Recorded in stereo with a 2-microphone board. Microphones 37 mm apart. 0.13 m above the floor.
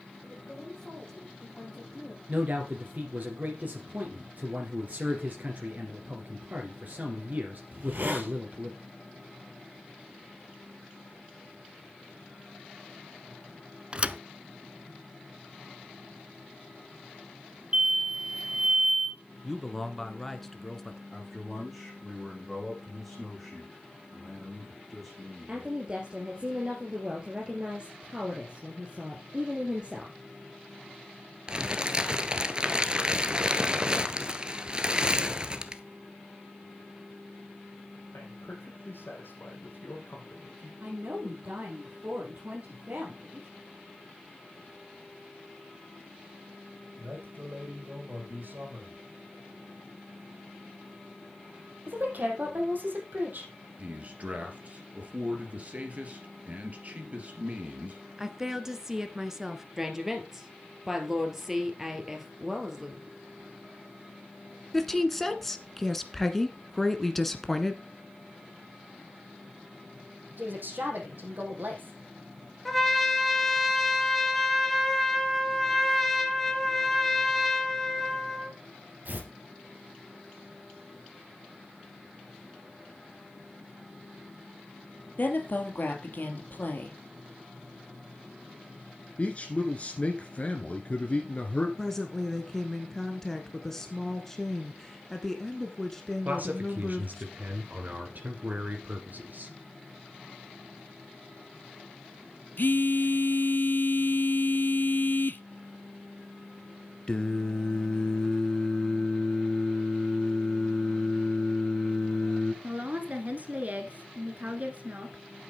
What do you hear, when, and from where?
0.2 s a woman speaking: 10° left (ahead or behind), 7 m; by 2.2 s 20° left (ahead or behind), 6 m
2.3 s a man speaking: 45° right (ahead or behind), 2.5 m
7.7 s a hiss: 55° right (ahead or behind), 2.5 m
13.9 s a thud: 30° right (ahead or behind), 0.6 m
17.7 s an explosion: 30° right (ahead or behind), 1.8 m
19.4 s a man speaking: 5° left (ahead or behind), 1.3 m
21.1 s a man speaking: centre (ahead or behind), 5.5 m
25.5 s a woman speaking: 30° right (ahead or behind), 2.5 m
31.5 s crumpling: 25° right (ahead or behind), 0.9 m
38.1 s a man speaking: 65° left (ahead or behind), 4.5 m
40.8 s a woman speaking: 50° right (ahead or behind), 3.5 m
47.0 s a man speaking: 55° right (ahead or behind), 5.5 m
51.9 s a woman speaking: 55° right (ahead or behind), 4.5 m
53.8 s a man speaking: 40° right (ahead or behind), 3 m
58.2 s a woman speaking: 10° right (ahead or behind), 1.3 m
59.8 s a woman speaking: 5° right (ahead or behind), 2 m
64.7 s a woman speaking: 5° left (ahead or behind), 1.3 m
70.4 s a woman speaking: 60° right (ahead or behind), 4.5 m
72.7 s a trumpet: 5° left (ahead or behind), 2 m
79.0 s tearing paper: 50° right (ahead or behind), 3.5 m
85.2 s a woman speaking: 55° left (ahead or behind), 3 m
89.2 s a man speaking: 40° left (ahead or behind), 1.5 m
91.8 s a woman speaking: 10° left (ahead or behind), 1.3 m
96.2 s a man speaking: 50° right (ahead or behind), 2.5 m
102.6 s a phone buzzing: 60° left (ahead or behind), 0.5 m
107.1 s singing: 25° left (ahead or behind), 1.0 m
112.6 s a woman speaking: 45° right (ahead or behind), 1.7 m